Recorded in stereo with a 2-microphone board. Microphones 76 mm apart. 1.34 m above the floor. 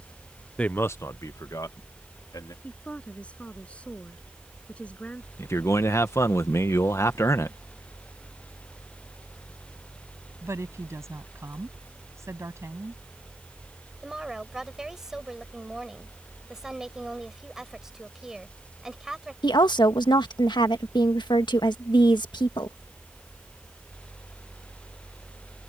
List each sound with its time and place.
0.6 s a man speaking: 15° left (ahead or behind); by 2.5 s 60° left (ahead or behind)
2.6 s a woman speaking: 15° left (ahead or behind)
5.4 s a man speaking: 40° left (ahead or behind)
10.4 s a woman speaking: 40° right (ahead or behind)
14.0 s a woman speaking: 5° right (ahead or behind)
19.4 s a woman speaking: 85° left